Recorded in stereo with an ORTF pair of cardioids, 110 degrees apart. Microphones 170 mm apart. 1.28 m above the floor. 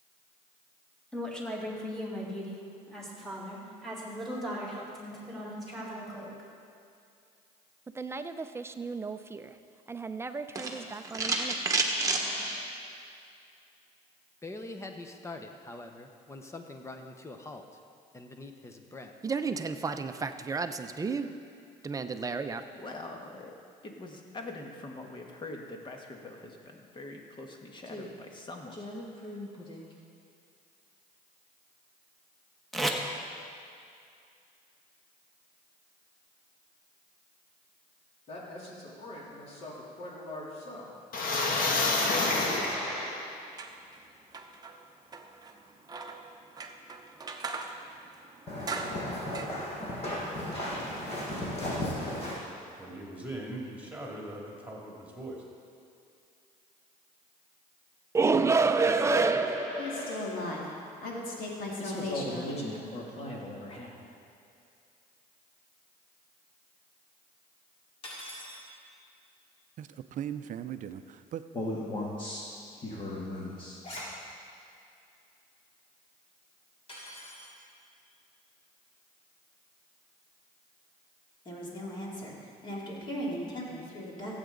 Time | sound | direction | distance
1.1 | a woman speaking | 5° left | 1.8 m
7.9 | a woman speaking | 15° right | 0.5 m
10.6 | a rattle | 20° right | 1.3 m
14.4 | a man speaking | 15° left | 1.0 m
19.2 | a man speaking | 20° right | 0.6 m
22.7 | a man speaking | 30° left | 1.5 m
27.9 | a woman speaking | 30° left | 1.5 m
32.7 | tape being pulled | straight ahead | 1.1 m
38.3 | a man speaking | 40° left | 3 m
41.1 | a whoosh | 60° left | 1.5 m
43.6 | scissors | 25° right | 0.8 m
48.5 | footsteps | 45° left | 4 m
52.8 | a man speaking | 10° right | 2.5 m
58.1 | a shout | 20° right | 0.6 m
59.8 | a woman speaking | 65° left | 2 m
61.8 | a man speaking | 40° left | 2.5 m
68.0 | cutlery clinking | 35° left | 2 m
69.8 | a man speaking | 55° right | 0.5 m
71.5 | a man speaking | 30° left | 1.7 m
73.8 | a zipper | 40° left | 3.5 m
76.9 | cutlery clinking | 35° left | 3 m
81.5 | a woman speaking | 30° left | 3 m